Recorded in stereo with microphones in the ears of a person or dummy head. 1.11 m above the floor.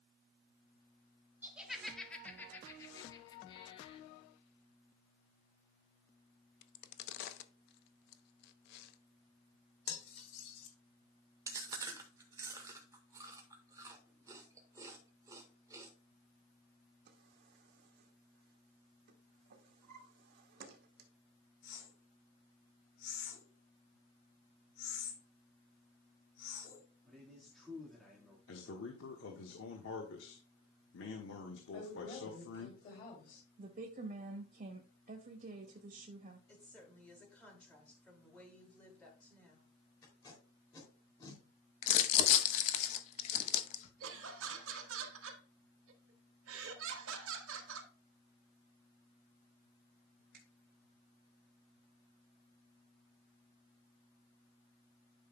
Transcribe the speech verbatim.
As the reaper of his own harvest, man learns both by suffering. The house. The baker man came every day to the shoe house. It certainly is a contrast from the way you've lived up to now.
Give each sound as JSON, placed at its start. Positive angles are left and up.
{"t": 1.4, "sound": "laughter", "side_deg": -10, "distance_m": 1.7}
{"t": 6.6, "sound": "a crack", "side_deg": 60, "distance_m": 0.8}
{"t": 9.9, "sound": "cutlery clinking", "side_deg": 60, "distance_m": 1.6}
{"t": 11.5, "sound": "chewing", "side_deg": -20, "distance_m": 1.5}
{"t": 17.1, "sound": "a drawer", "side_deg": -60, "distance_m": 1.0}
{"t": 21.6, "sound": "a whoosh", "side_deg": 60, "distance_m": 2.5}
{"t": 27.1, "sound": "a man speaking", "side_deg": 0, "distance_m": 1.8}
{"t": 28.5, "sound": "a man speaking", "side_deg": 65, "distance_m": 1.3}
{"t": 31.7, "sound": "a woman speaking", "side_deg": 45, "distance_m": 2.5}
{"t": 33.6, "sound": "a woman speaking", "side_deg": -45, "distance_m": 1.0}
{"t": 36.5, "sound": "a woman speaking", "side_deg": 10, "distance_m": 2.5}
{"t": 40.0, "sound": "tape being pulled", "side_deg": 20, "distance_m": 3.0}
{"t": 41.8, "sound": "crumpling", "side_deg": 40, "distance_m": 0.9}
{"t": 44.0, "sound": "laughter", "side_deg": -80, "distance_m": 1.4}
{"t": 50.3, "sound": "a finger snap", "side_deg": -50, "distance_m": 2.5}